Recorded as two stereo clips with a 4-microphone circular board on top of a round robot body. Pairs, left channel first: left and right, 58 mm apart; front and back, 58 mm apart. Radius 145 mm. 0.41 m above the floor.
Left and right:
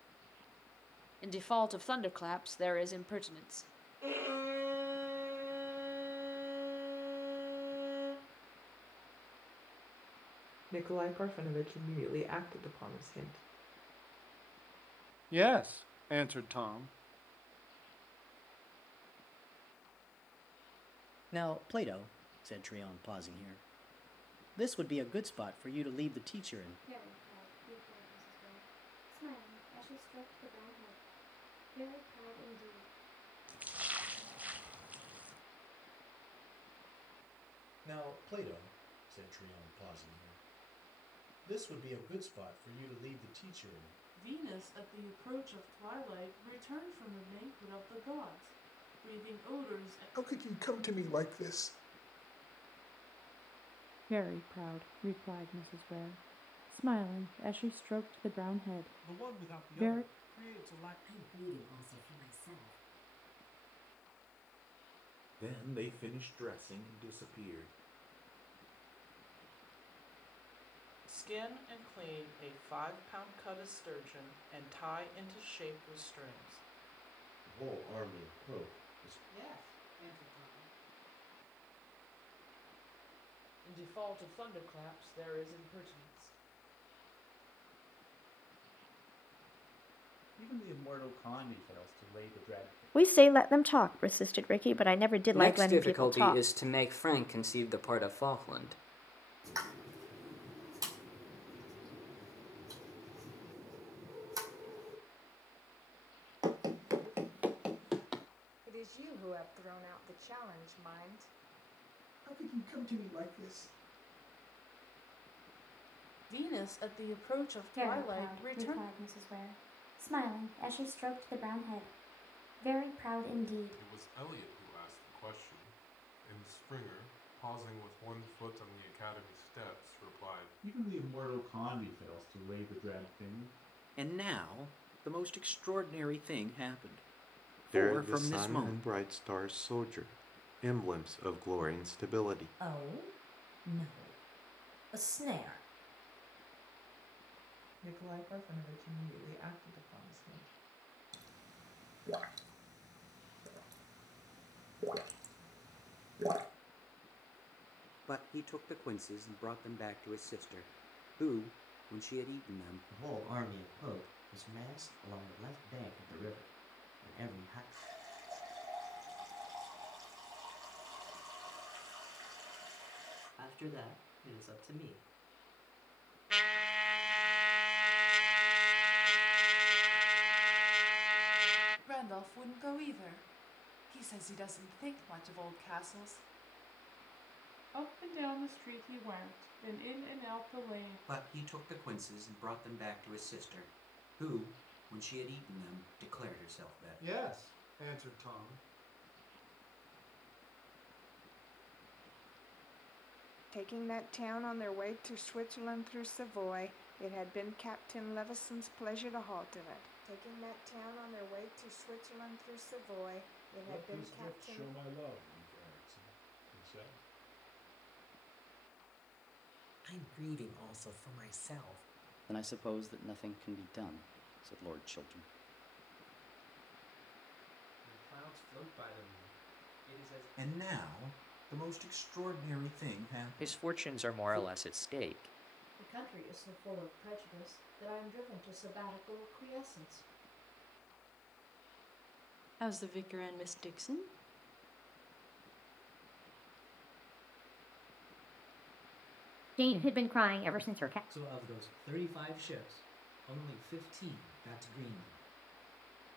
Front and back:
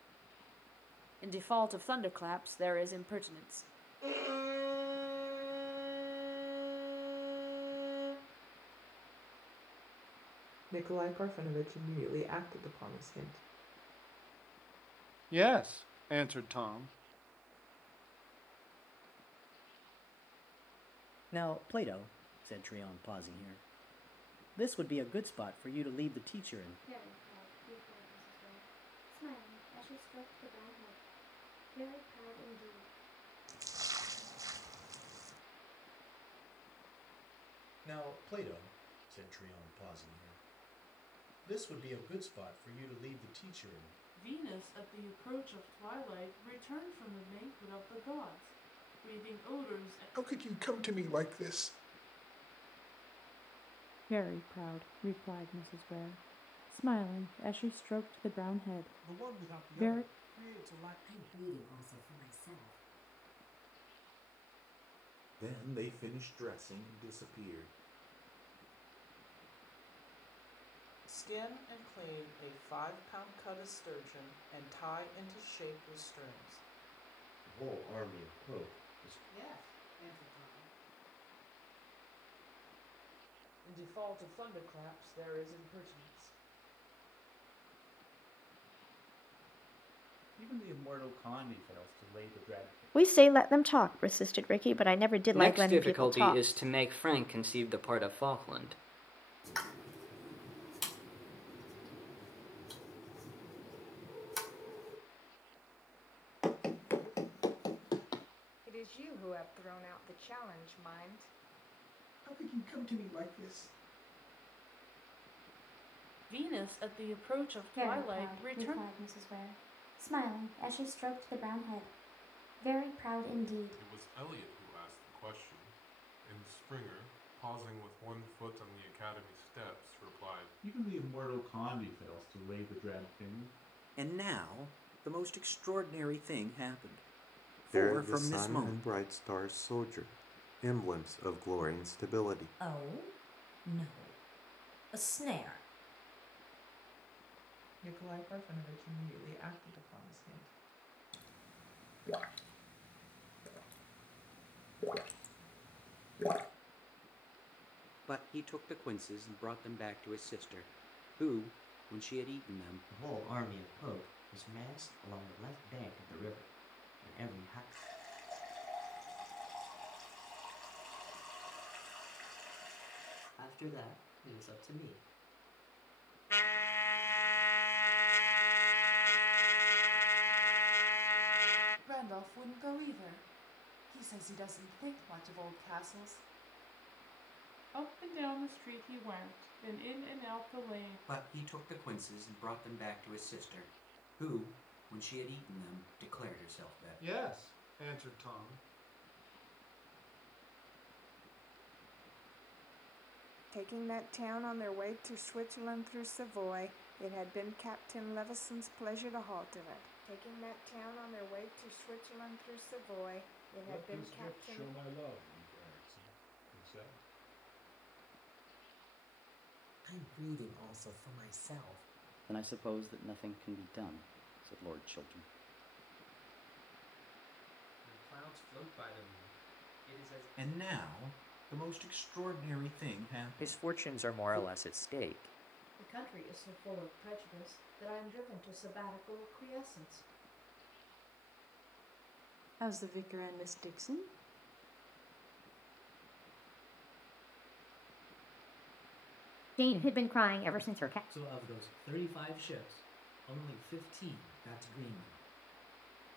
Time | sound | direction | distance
1.2 | a woman speaking | 165° left | 1.3 m
4.0 | a violin | 140° right | 4.5 m
10.7 | a woman speaking | 155° right | 2.5 m
15.3 | a man speaking | 130° right | 1.1 m
21.3 | a man speaking | 5° right | 1.1 m
26.9 | a woman speaking | 65° right | 8.5 m
33.5 | a splash | 155° right | 1.2 m
37.9 | a man speaking | 85° right | 8 m
44.2 | a woman speaking | 65° right | 6.5 m
50.1 | a man speaking | 100° left | 2 m
54.1 | a woman speaking | 45° right | 0.9 m
59.0 | a man speaking | 160° left | 3.5 m
61.0 | a woman speaking | 40° right | 8.5 m
65.4 | a man speaking | 145° right | 2 m
71.1 | a woman speaking | 20° right | 3.5 m
77.5 | a man speaking | 70° right | 9.5 m
79.3 | a man speaking | 45° right | 7.5 m
83.7 | a woman speaking | 175° right | 3 m
90.4 | a man speaking | 125° left | 2.5 m
93.0 | a woman speaking | 50° left | 1.0 m
95.3 | a man speaking | 115° left | 2 m
99.4 | a pop | 90° right | 4.5 m
106.4 | running footsteps | 95° right | 0.7 m
108.7 | a woman speaking | 70° right | 2.5 m
112.2 | a man speaking | 75° right | 6 m
116.3 | a woman speaking | 115° left | 3 m
117.8 | a woman speaking | 135° right | 4.5 m
123.8 | a man speaking | 130° left | 4.5 m
130.6 | a man speaking | 80° right | 5.5 m
134.0 | a man speaking | 150° right | 1.6 m
137.7 | a man speaking | 15° right | 2 m
142.6 | a woman speaking | 90° right | 3.5 m
147.8 | a woman speaking | 85° right | 4 m
151.1 | a pop | 70° right | 1.3 m
158.1 | a man speaking | 75° left | 1.2 m
162.9 | a man speaking | 75° right | 6 m
167.7 | a running tap | 85° right | 8.5 m
173.4 | a man speaking | 35° right | 4.5 m
176.3 | a trumpet | 10° right | 0.7 m
181.9 | a woman speaking | straight behind | 4 m
187.7 | a woman speaking | 125° right | 3.5 m
191.1 | a man speaking | 55° right | 5.5 m
197.0 | a man speaking | 105° right | 5 m
203.5 | a woman speaking | 160° left | 1.3 m
210.1 | a woman speaking | 65° right | 3 m
213.7 | a man speaking | 70° right | 7.5 m
219.8 | a woman speaking | straight behind | 3 m
222.3 | a man speaking | 170° left | 1.4 m
227.8 | a man speaking | 90° right | 7 m
230.4 | a man speaking | 115° right | 3.5 m
233.4 | a man speaking | 10° right | 1.1 m
235.8 | a woman speaking | 70° right | 9 m
242.6 | a woman speaking | 175° right | 1.8 m
249.6 | a woman speaking | 35° right | 1.3 m
251.1 | a man speaking | 55° right | 5.5 m